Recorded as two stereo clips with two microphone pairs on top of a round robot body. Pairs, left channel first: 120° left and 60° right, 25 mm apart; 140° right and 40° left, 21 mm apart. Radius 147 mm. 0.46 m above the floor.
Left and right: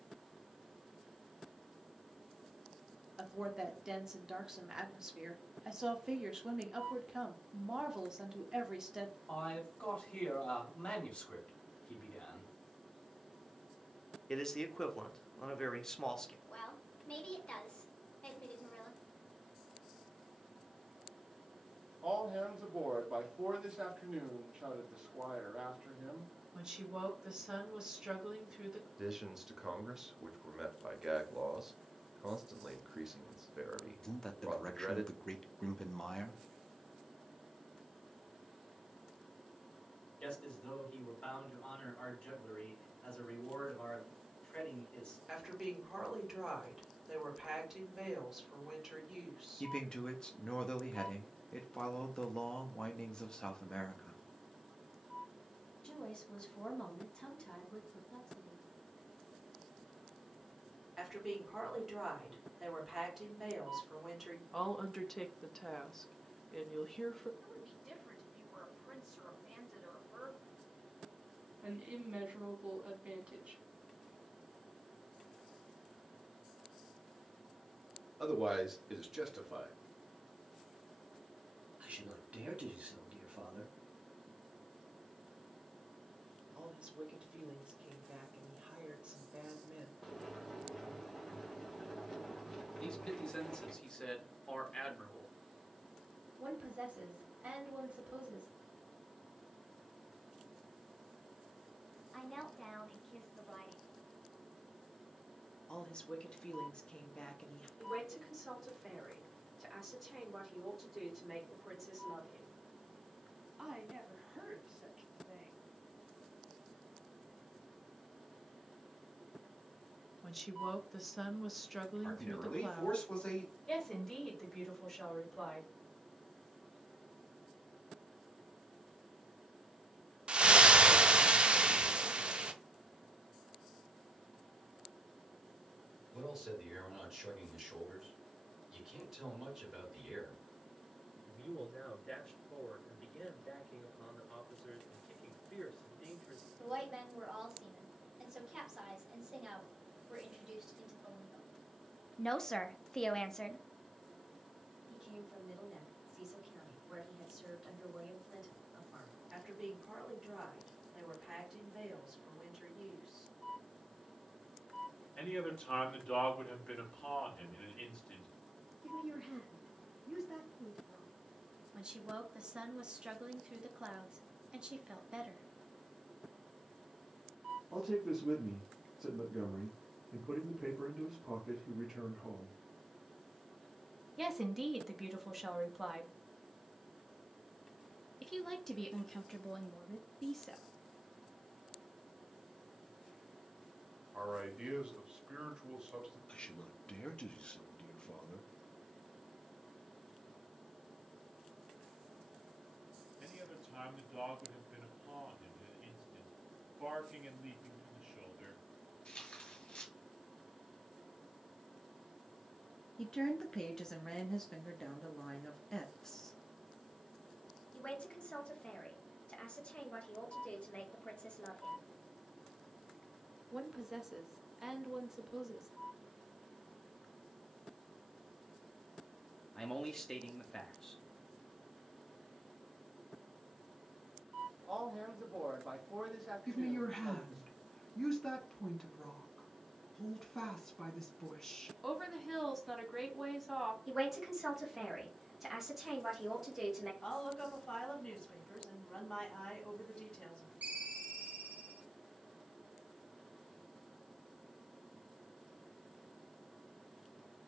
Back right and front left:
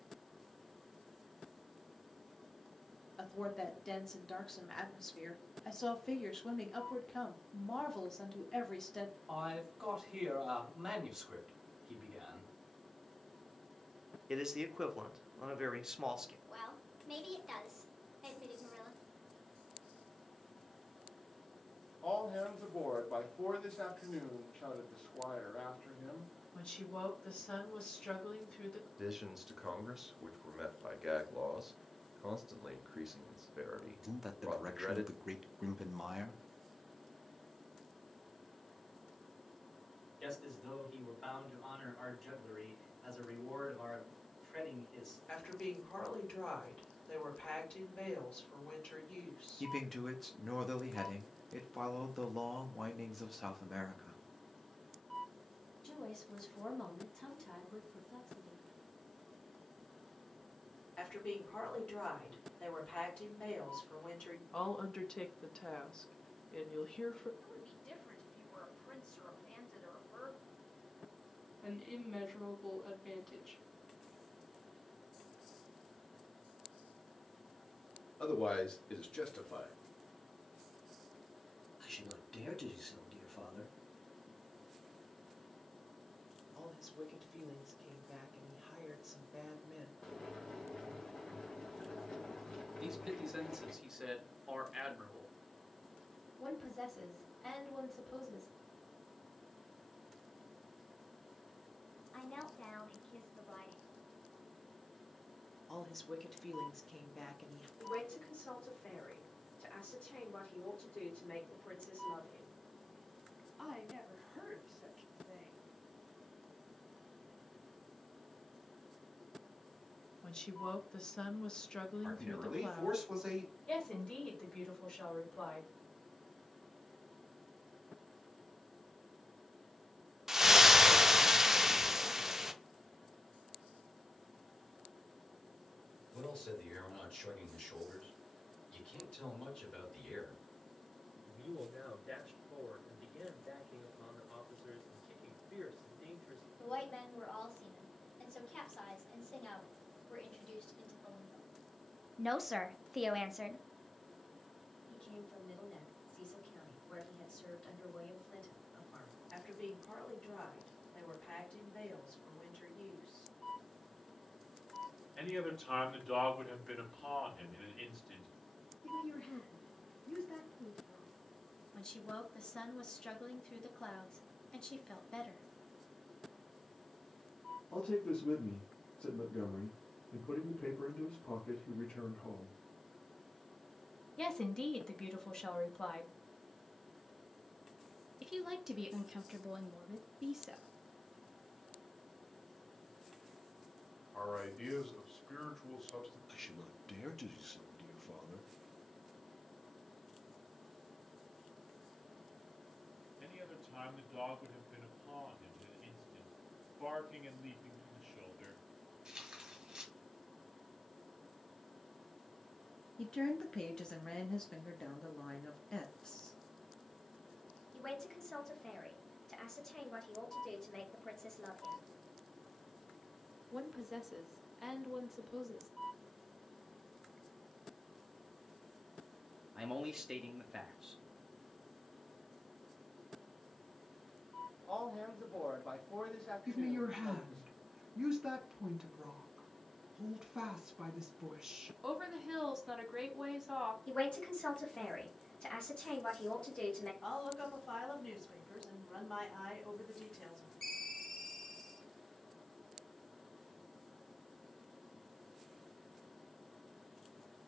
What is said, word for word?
Athwart that dense and darksome atmosphere, I saw a figure swimming upward come, marvelous unto every step. I've got here a manuscript, he began. It is the equivalent on a very small scale. Well, maybe it does, admitted Marilla. All hands aboard by four this afternoon, shouted the squire after him. When she woke, the sun was struggling through the additions to Congress, which were met by gag laws, constantly increasing in severity. Isn't that the direction dreaded... of the great Grimpen Mire? Just as though he were bound to honor our jugglery as a reward of our treading his... After being partly dried, they were packed in bales for winter use. Keeping to its northerly heading, it followed the long windings of South America. Joyce was for a moment tongue-tied with perplexity. After being partly dried, they were packed in bales for winter. I'll undertake the task, and you'll hear from... It would be different if you were a prince or a bandit or a burglar. An immeasurable advantage. Otherwise, it is justified. I should not dare to do so, dear father. All his wicked feelings came back, and he hired some bad men. These pithy sentences, he said, are admirable. One possesses, and one supposes. I knelt down and kissed the writing. All his wicked feelings came back, and he... He went to consult a fairy to ascertain what he ought to do to make the princess love him. I never heard of such a thing. When she woke, the sun was struggling Ordinarily, through the clouds. Force was a... Yes, indeed, the beautiful shell replied. What else said the aeronaut, shrugging his shoulders? You can't tell much about the air. The mule now dashed forward and began backing upon the officers and kicking fierce and dangerous. The white men were all seamen, and so Capsize and Sing Out were introduced into the lingo. No, sir, Theo answered. He came from Middle Neck, Cecil County, where he had served under William Clinton, a farmer. After being partly dried, they were packed in bales for winter use. Any other time, the dog would have been upon him in an instant. Give me your hand. Use that point now. When she woke, the sun was struggling through the clouds, and she felt better. I'll take this with me, said Montgomery, and putting the paper into his pocket, he returned home. Yes, indeed, the beautiful shell replied. If you like to be uncomfortable and morbid, be so. Our ideas of spiritual substance... I should not dare to do so, dear father. Any other time, the dog would have been upon him in an instant, barking and leaping from the shoulder. He turned the pages and ran his finger down the line of F's. He went to consult a fairy to ascertain what he ought to do to make the princess love him. One possesses, and one supposes. I am only stating the facts. All hands aboard by four this afternoon. Give me your hand. Use that point of rock. Hold fast by this bush. Over the hills, not a great ways off. He went to consult a fairy to ascertain what he ought to do to make... I'll look up a file of newspapers and run my eye over the details of it.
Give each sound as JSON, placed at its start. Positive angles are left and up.
{"t": 3.2, "sound": "a woman speaking", "azimuth_deg": -65, "distance_m": 1.0}
{"t": 9.3, "sound": "a man speaking", "azimuth_deg": 110, "distance_m": 1.7}
{"t": 14.3, "sound": "a man speaking", "azimuth_deg": 55, "distance_m": 0.8}
{"t": 16.5, "sound": "a woman speaking", "azimuth_deg": 125, "distance_m": 1.8}
{"t": 22.0, "sound": "a man speaking", "azimuth_deg": -100, "distance_m": 1.5}
{"t": 26.5, "sound": "a woman speaking", "azimuth_deg": -125, "distance_m": 2.0}
{"t": 29.0, "sound": "a man speaking", "azimuth_deg": 0, "distance_m": 0.9}
{"t": 34.0, "sound": "a man speaking", "azimuth_deg": 65, "distance_m": 0.8}
{"t": 40.2, "sound": "a man speaking", "azimuth_deg": 145, "distance_m": 2.5}
{"t": 45.3, "sound": "a woman speaking", "azimuth_deg": -140, "distance_m": 2.5}
{"t": 49.6, "sound": "a man speaking", "azimuth_deg": 125, "distance_m": 0.7}
{"t": 55.8, "sound": "a woman speaking", "azimuth_deg": 165, "distance_m": 1.9}
{"t": 61.0, "sound": "a woman speaking", "azimuth_deg": -145, "distance_m": 2.0}
{"t": 64.5, "sound": "a woman speaking", "azimuth_deg": -175, "distance_m": 0.7}
{"t": 67.4, "sound": "a woman speaking", "azimuth_deg": -145, "distance_m": 1.6}
{"t": 71.6, "sound": "a woman speaking", "azimuth_deg": -55, "distance_m": 1.5}
{"t": 78.2, "sound": "a man speaking", "azimuth_deg": -135, "distance_m": 1.1}
{"t": 81.8, "sound": "a man speaking", "azimuth_deg": -55, "distance_m": 1.4}
{"t": 86.5, "sound": "a woman speaking", "azimuth_deg": -50, "distance_m": 1.1}
{"t": 90.0, "sound": "boiling", "azimuth_deg": -155, "distance_m": 1.6}
{"t": 92.8, "sound": "a man speaking", "azimuth_deg": 85, "distance_m": 1.3}
{"t": 96.4, "sound": "a woman speaking", "azimuth_deg": -65, "distance_m": 1.4}
{"t": 102.1, "sound": "a woman speaking", "azimuth_deg": -170, "distance_m": 0.9}
{"t": 105.7, "sound": "a woman speaking", "azimuth_deg": 135, "distance_m": 0.9}
{"t": 107.8, "sound": "a man speaking", "azimuth_deg": -160, "distance_m": 1.9}
{"t": 113.6, "sound": "a woman speaking", "azimuth_deg": -20, "distance_m": 1.3}
{"t": 120.2, "sound": "a woman speaking", "azimuth_deg": -155, "distance_m": 0.7}
{"t": 122.0, "sound": "a man speaking", "azimuth_deg": 100, "distance_m": 1.8}
{"t": 123.7, "sound": "a woman speaking", "azimuth_deg": -175, "distance_m": 2.0}
{"t": 130.3, "sound": "a splash", "azimuth_deg": -20, "distance_m": 0.5}
{"t": 136.1, "sound": "a man speaking", "azimuth_deg": -135, "distance_m": 2.5}
{"t": 141.3, "sound": "a man speaking", "azimuth_deg": -170, "distance_m": 2.5}
{"t": 146.6, "sound": "a woman speaking", "azimuth_deg": -125, "distance_m": 2.0}
{"t": 152.2, "sound": "a woman speaking", "azimuth_deg": 75, "distance_m": 0.7}
{"t": 154.9, "sound": "a woman speaking", "azimuth_deg": -135, "distance_m": 2.5}
{"t": 159.3, "sound": "a woman speaking", "azimuth_deg": -145, "distance_m": 2.0}
{"t": 165.2, "sound": "a man speaking", "azimuth_deg": 155, "distance_m": 1.9}
{"t": 168.8, "sound": "a woman speaking", "azimuth_deg": -140, "distance_m": 1.1}
{"t": 171.7, "sound": "a woman speaking", "azimuth_deg": -95, "distance_m": 1.0}
{"t": 177.7, "sound": "a man speaking", "azimuth_deg": -140, "distance_m": 0.9}
{"t": 184.2, "sound": "a woman speaking", "azimuth_deg": -135, "distance_m": 0.9}
{"t": 188.2, "sound": "a woman speaking", "azimuth_deg": 50, "distance_m": 0.7}
{"t": 194.1, "sound": "a man speaking", "azimuth_deg": -45, "distance_m": 1.3}
{"t": 196.3, "sound": "a man speaking", "azimuth_deg": 130, "distance_m": 0.8}
{"t": 203.2, "sound": "a man speaking", "azimuth_deg": -25, "distance_m": 1.3}
{"t": 209.1, "sound": "tearing paper", "azimuth_deg": 85, "distance_m": 1.7}
{"t": 213.0, "sound": "a woman speaking", "azimuth_deg": 180, "distance_m": 0.8}
{"t": 217.7, "sound": "a man speaking", "azimuth_deg": 150, "distance_m": 1.2}
{"t": 223.5, "sound": "a woman speaking", "azimuth_deg": -5, "distance_m": 0.9}
{"t": 229.6, "sound": "a man speaking", "azimuth_deg": 65, "distance_m": 0.7}
{"t": 234.7, "sound": "a man speaking", "azimuth_deg": -145, "distance_m": 1.2}
{"t": 236.5, "sound": "a woman speaking", "azimuth_deg": 40, "distance_m": 1.5}
{"t": 241.8, "sound": "a woman speaking", "azimuth_deg": 25, "distance_m": 1.3}
{"t": 243.9, "sound": "a man speaking", "azimuth_deg": -145, "distance_m": 2.0}
{"t": 247.0, "sound": "a woman speaking", "azimuth_deg": 170, "distance_m": 2.0}
{"t": 250.6, "sound": "a ringtone", "azimuth_deg": -70, "distance_m": 1.0}